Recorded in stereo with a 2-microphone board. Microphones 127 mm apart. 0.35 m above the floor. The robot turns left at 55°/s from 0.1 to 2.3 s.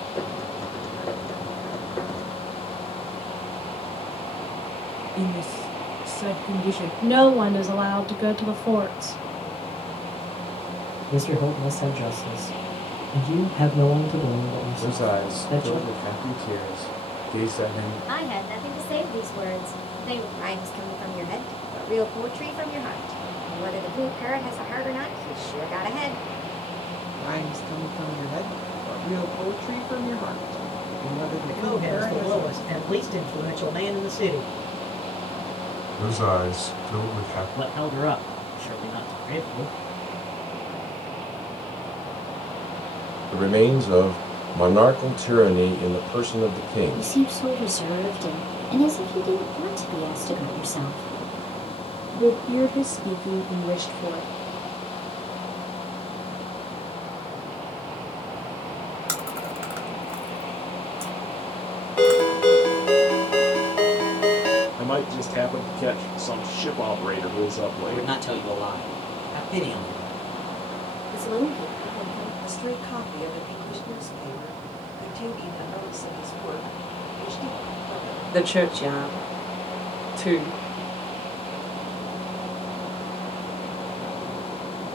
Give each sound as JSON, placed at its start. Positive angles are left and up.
{"t": 5.2, "sound": "a woman speaking", "side_deg": 0, "distance_m": 1.5}
{"t": 7.0, "sound": "a woman speaking", "side_deg": -30, "distance_m": 1.0}
{"t": 11.1, "sound": "a man speaking", "side_deg": 60, "distance_m": 2.5}
{"t": 14.8, "sound": "a man speaking", "side_deg": 40, "distance_m": 1.0}
{"t": 18.1, "sound": "a woman speaking", "side_deg": 20, "distance_m": 1.5}
{"t": 20.4, "sound": "a woman speaking", "side_deg": 0, "distance_m": 1.2}
{"t": 27.2, "sound": "a woman speaking", "side_deg": 30, "distance_m": 1.7}
{"t": 31.5, "sound": "a man speaking", "side_deg": 60, "distance_m": 1.9}
{"t": 36.0, "sound": "a man speaking", "side_deg": 65, "distance_m": 3.0}
{"t": 37.5, "sound": "a man speaking", "side_deg": 70, "distance_m": 2.5}
{"t": 43.3, "sound": "a man speaking", "side_deg": -35, "distance_m": 1.3}
{"t": 47.0, "sound": "a woman speaking", "side_deg": 55, "distance_m": 2.0}
{"t": 52.1, "sound": "a woman speaking", "side_deg": 35, "distance_m": 1.5}
{"t": 59.1, "sound": "chewing", "side_deg": -20, "distance_m": 1.1}
{"t": 62.0, "sound": "a ringtone", "side_deg": 15, "distance_m": 1.1}
{"t": 64.8, "sound": "a man speaking", "side_deg": 25, "distance_m": 0.9}
{"t": 67.8, "sound": "a man speaking", "side_deg": 55, "distance_m": 2.0}
{"t": 71.1, "sound": "a woman speaking", "side_deg": 45, "distance_m": 1.4}
{"t": 72.4, "sound": "a woman speaking", "side_deg": 45, "distance_m": 2.0}
{"t": 78.3, "sound": "a woman speaking", "side_deg": 0, "distance_m": 1.7}